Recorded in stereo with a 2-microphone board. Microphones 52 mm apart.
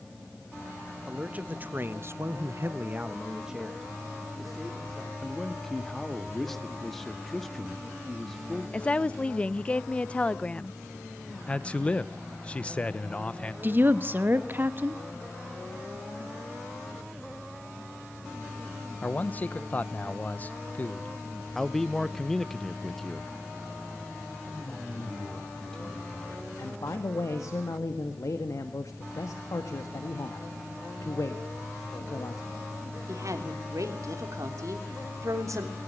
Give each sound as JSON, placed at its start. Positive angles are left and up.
{"t": 1.1, "sound": "a man speaking", "side_deg": -25, "distance_m": 1.4}
{"t": 5.2, "sound": "a man speaking", "side_deg": 0, "distance_m": 1.5}
{"t": 8.7, "sound": "a woman speaking", "side_deg": 20, "distance_m": 0.6}
{"t": 11.5, "sound": "a man speaking", "side_deg": 20, "distance_m": 0.7}
{"t": 13.6, "sound": "a woman speaking", "side_deg": -35, "distance_m": 1.1}
{"t": 19.0, "sound": "a man speaking", "side_deg": 25, "distance_m": 0.7}
{"t": 21.6, "sound": "a man speaking", "side_deg": 5, "distance_m": 0.5}
{"t": 24.4, "sound": "a man speaking", "side_deg": 15, "distance_m": 5.5}
{"t": 26.6, "sound": "a man speaking", "side_deg": 70, "distance_m": 1.8}
{"t": 33.1, "sound": "a woman speaking", "side_deg": -70, "distance_m": 3.0}